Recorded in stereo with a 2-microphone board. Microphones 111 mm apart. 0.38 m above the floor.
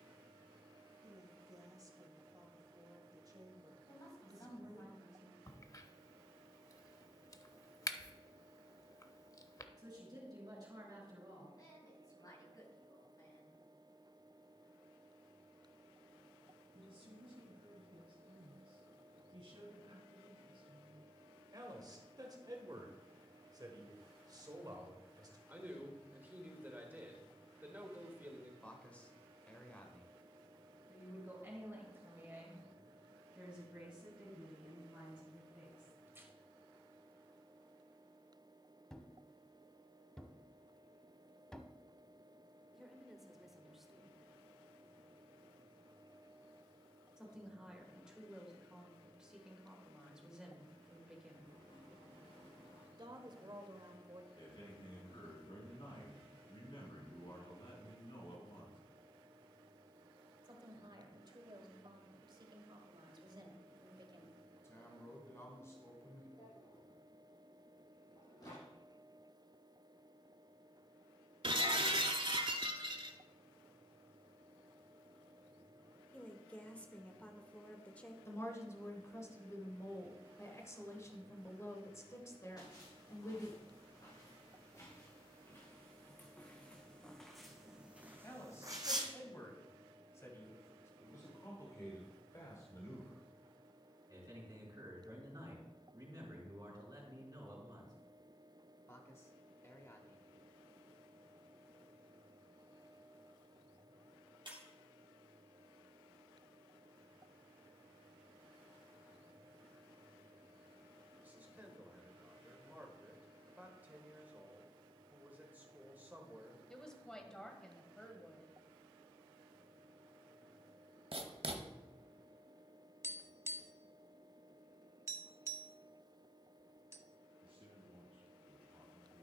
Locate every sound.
1.0 s a woman speaking: 35° right (ahead or behind), 1.3 m
3.9 s a woman speaking: 35° left (ahead or behind), 2.5 m
5.5 s a crack: 35° left (ahead or behind), 0.5 m
9.8 s a woman speaking: 40° right (ahead or behind), 4 m
11.6 s a woman speaking: 35° left (ahead or behind), 3 m
16.8 s a woman speaking: 50° right (ahead or behind), 1.7 m
21.5 s a man speaking: 40° right (ahead or behind), 1.4 m
25.5 s a man speaking: 20° right (ahead or behind), 1.4 m
28.6 s a man speaking: 15° left (ahead or behind), 1.1 m
30.9 s a woman speaking: 25° right (ahead or behind), 2 m
33.4 s a woman speaking: 10° right (ahead or behind), 3 m
36.1 s tearing paper: 20° right (ahead or behind), 1.2 m
38.9 s a thud: 5° left (ahead or behind), 0.6 m
42.7 s a woman speaking: 5° right (ahead or behind), 0.9 m
47.2 s a woman speaking: 10° right (ahead or behind), 1.6 m
51.4 s writing: 50° left (ahead or behind), 5 m
52.9 s a woman speaking: 45° right (ahead or behind), 1.1 m
54.4 s a man speaking: 55° left (ahead or behind), 4 m
60.4 s a woman speaking: 45° right (ahead or behind), 1.4 m
64.6 s a man speaking: 25° left (ahead or behind), 1.5 m
66.4 s a drawer: 40° left (ahead or behind), 4.5 m
71.4 s breaking glass: 55° right (ahead or behind), 0.7 m
76.1 s a woman speaking: 10° left (ahead or behind), 0.9 m
78.2 s a woman speaking: 30° left (ahead or behind), 1.3 m
82.6 s footsteps: 40° left (ahead or behind), 3.5 m; by 89.2 s 45° right (ahead or behind), 1.1 m
88.2 s a man speaking: 30° left (ahead or behind), 2 m
91.0 s a man speaking: 35° left (ahead or behind), 1.7 m
94.1 s a man speaking: 40° right (ahead or behind), 4.5 m
98.9 s a man speaking: 25° left (ahead or behind), 0.9 m
104.5 s breaking glass: 50° right (ahead or behind), 3 m
111.2 s a man speaking: 20° right (ahead or behind), 1.5 m
116.7 s a woman speaking: 5° left (ahead or behind), 1.5 m
121.1 s writing: 65° right (ahead or behind), 0.8 m
123.0 s tapping: 25° right (ahead or behind), 0.6 m
127.4 s a man speaking: 60° right (ahead or behind), 2.5 m